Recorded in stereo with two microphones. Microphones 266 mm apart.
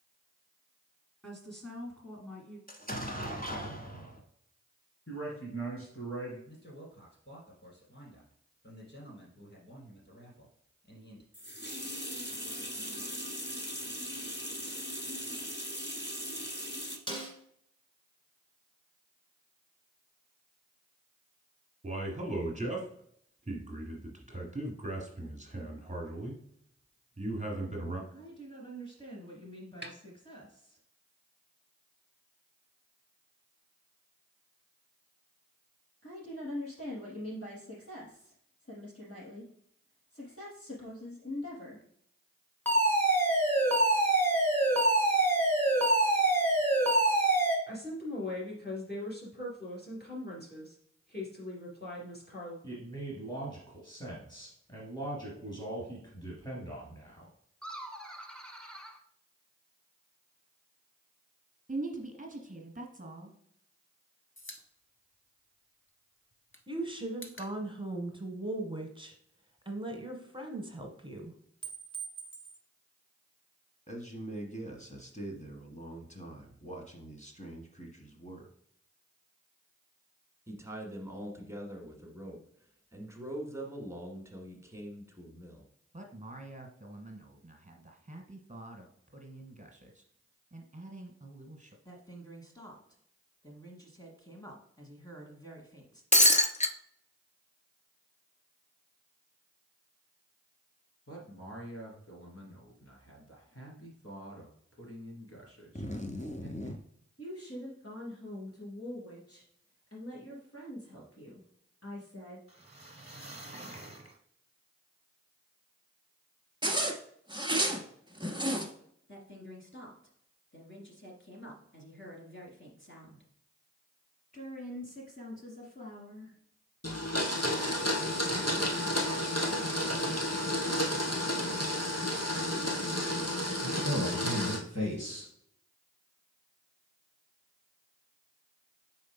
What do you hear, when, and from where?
1.2 s a woman speaking: 5° left (ahead or behind), 2 m
2.7 s an explosion: 30° left (ahead or behind), 1.0 m
5.1 s a man speaking: 55° left (ahead or behind), 2.5 m
6.5 s a man speaking: 40° left (ahead or behind), 3.5 m
11.3 s a running tap: 40° left (ahead or behind), 1.1 m
17.1 s a snare drum: 20° left (ahead or behind), 2 m
21.8 s a man speaking: 25° right (ahead or behind), 1.6 m
28.1 s a woman speaking: 20° left (ahead or behind), 2.5 m
29.8 s a snare drum: 40° right (ahead or behind), 1.4 m
36.0 s a woman speaking: 55° left (ahead or behind), 4 m
42.6 s a fire alarm: 5° left (ahead or behind), 2 m
47.7 s a woman speaking: 35° left (ahead or behind), 3 m
52.6 s a man speaking: 15° left (ahead or behind), 2 m
57.6 s laughter: 5° left (ahead or behind), 1.2 m
61.7 s a woman speaking: 30° right (ahead or behind), 1.4 m
64.4 s a pop: 50° left (ahead or behind), 1.1 m
66.7 s a woman speaking: 20° right (ahead or behind), 1.2 m
71.6 s a clink: 20° left (ahead or behind), 1.2 m
73.9 s a man speaking: 25° left (ahead or behind), 1.3 m
80.5 s a man speaking: 10° right (ahead or behind), 1.4 m
85.9 s a man speaking: 30° right (ahead or behind), 1.3 m
91.8 s a woman speaking: 15° left (ahead or behind), 1.6 m
96.1 s breaking glass: 25° left (ahead or behind), 0.6 m
101.1 s a man speaking: 60° left (ahead or behind), 2.5 m
105.8 s a zipper: 25° left (ahead or behind), 0.7 m
107.2 s a woman speaking: 60° left (ahead or behind), 2 m
112.5 s a whoosh: 25° right (ahead or behind), 1.0 m
116.6 s a zipper: 15° right (ahead or behind), 1.0 m
119.1 s a woman speaking: 45° left (ahead or behind), 2 m
124.3 s a woman speaking: 30° left (ahead or behind), 1.6 m
126.8 s a blender: 65° left (ahead or behind), 1.3 m
133.6 s a man speaking: 70° left (ahead or behind), 4 m